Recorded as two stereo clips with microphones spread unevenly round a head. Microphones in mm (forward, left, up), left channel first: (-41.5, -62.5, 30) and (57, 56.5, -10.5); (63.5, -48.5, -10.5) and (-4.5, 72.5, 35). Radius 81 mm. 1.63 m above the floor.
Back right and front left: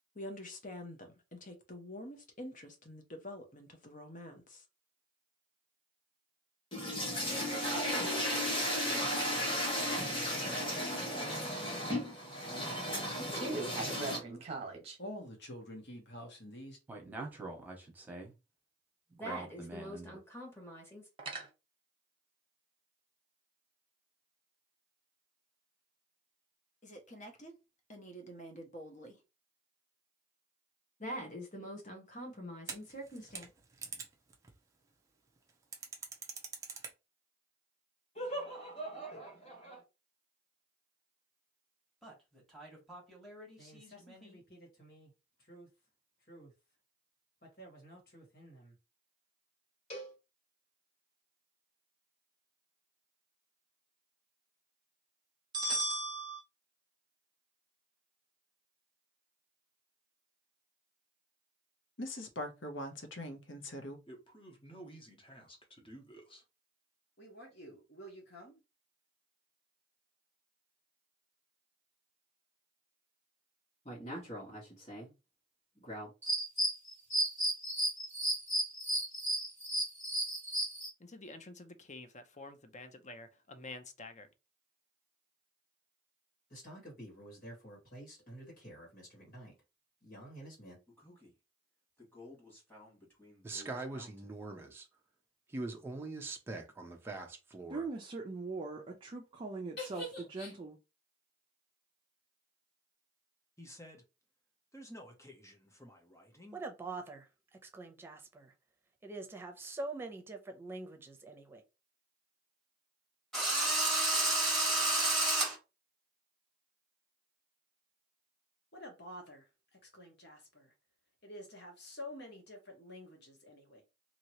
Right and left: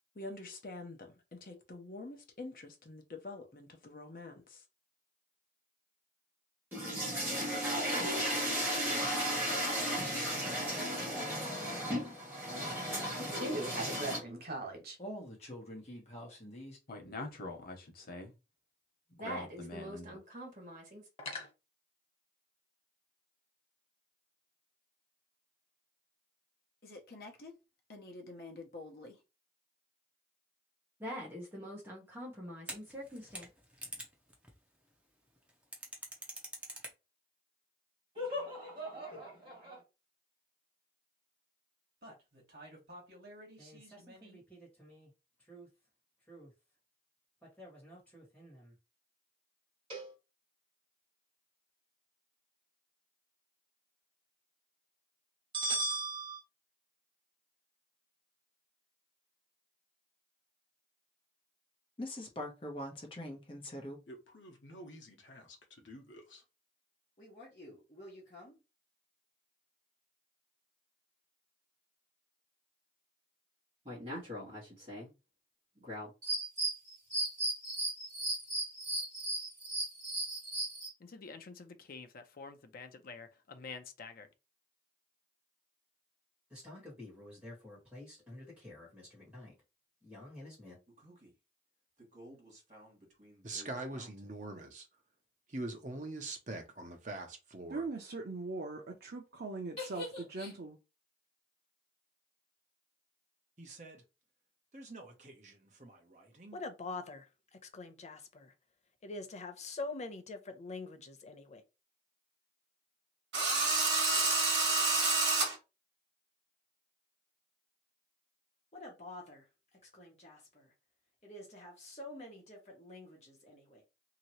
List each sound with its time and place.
0.1 s a woman speaking: 105° right, 0.8 m
6.7 s a toilet flushing: 175° right, 1.2 m
13.2 s a woman speaking: 105° left, 1.3 m
15.0 s a man speaking: 115° right, 1.1 m
16.9 s a man speaking: 35° right, 1.0 m
19.2 s a woman speaking: 155° left, 1.5 m
21.2 s cutlery clinking: 10° right, 0.9 m
26.8 s a woman speaking: 100° right, 0.9 m
31.0 s a woman speaking: 170° right, 0.9 m
32.7 s a camera shutter: 130° left, 0.6 m
38.1 s laughter: 175° left, 2 m
42.0 s a man speaking: 145° left, 1.4 m
43.6 s a man speaking: 150° right, 1.8 m
49.9 s a cowbell: 175° left, 2 m
55.5 s a bell: 125° left, 1.1 m
62.0 s a woman speaking: 120° right, 0.8 m
64.1 s a man speaking: 85° right, 1.0 m
67.2 s a man speaking: 110° right, 1.2 m
73.8 s a man speaking: 175° left, 1.5 m
76.2 s a bird: 165° left, 2.5 m
81.0 s a man speaking: 80° right, 0.5 m
86.5 s a man speaking: 160° right, 1.7 m
90.9 s a man speaking: 160° left, 1.7 m
93.4 s a man speaking: 135° left, 0.7 m
97.7 s a woman speaking: 115° left, 0.6 m
99.8 s a giggle: 120° right, 1.8 m
103.6 s a man speaking: 160° left, 0.8 m
106.5 s a woman speaking: 25° right, 0.7 m
113.3 s a drill: 140° left, 1.3 m
118.7 s a woman speaking: 115° right, 1.2 m